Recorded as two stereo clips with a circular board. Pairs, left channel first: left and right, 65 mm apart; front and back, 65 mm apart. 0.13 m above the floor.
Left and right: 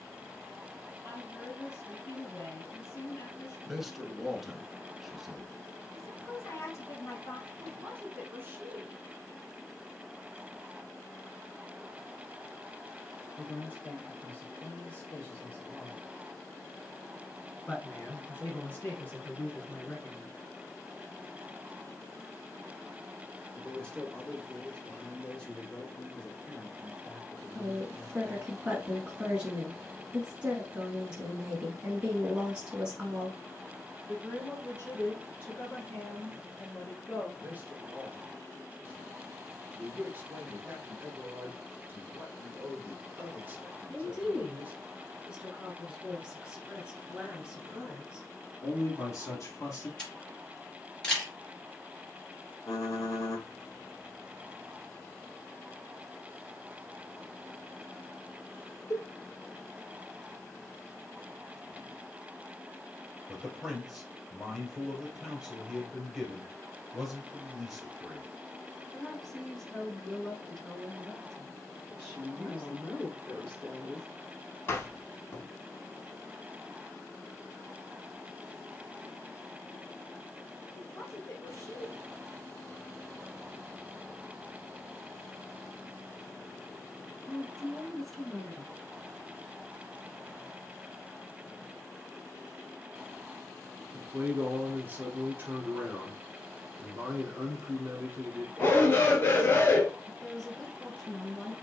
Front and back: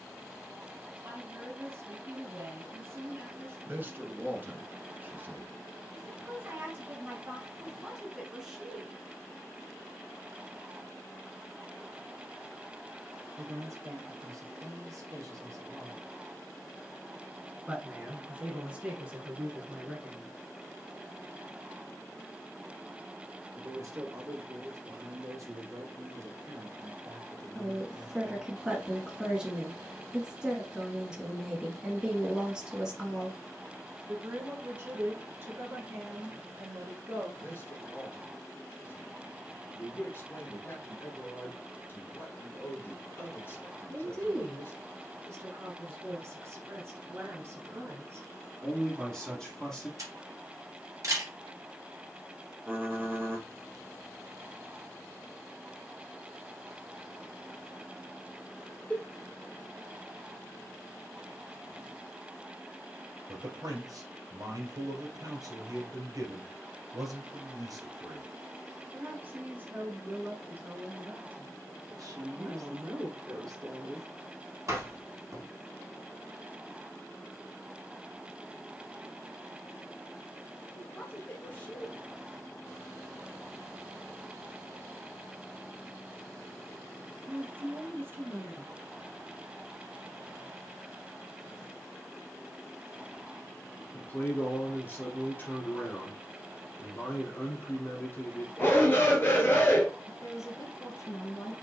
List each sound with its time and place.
1.0 s a woman speaking: 130° left, 3.5 m
3.7 s a man speaking: 170° right, 1.2 m
5.9 s a woman speaking: 125° left, 2.5 m
7.6 s a woman speaking: 105° right, 1.8 m
13.4 s a man speaking: 155° left, 2.5 m
17.7 s a man speaking: 125° left, 1.5 m
23.6 s a man speaking: 165° left, 2.5 m
27.6 s a woman speaking: 115° right, 1.2 m
34.0 s a woman speaking: 135° left, 2.5 m
37.4 s a man speaking: 40° right, 2.0 m
43.9 s a woman speaking: 160° right, 2 m
48.6 s a man speaking: 80° left, 1.8 m
50.0 s a camera shutter: 165° left, 3 m
52.6 s typing on a keyboard: 120° left, 1.4 m
58.9 s a cowbell: 70° left, 0.7 m
63.3 s a man speaking: straight behind, 3 m
68.9 s a woman speaking: 170° left, 1.5 m
71.9 s a woman speaking: straight behind, 2 m
74.7 s a door slam: 145° left, 3 m
80.7 s a woman speaking: 55° left, 1.9 m
87.3 s a woman speaking: 175° left, 1.2 m
93.9 s a man speaking: 45° right, 1.8 m
98.6 s a shout: 45° left, 1.9 m
100.1 s a woman speaking: 5° left, 1.5 m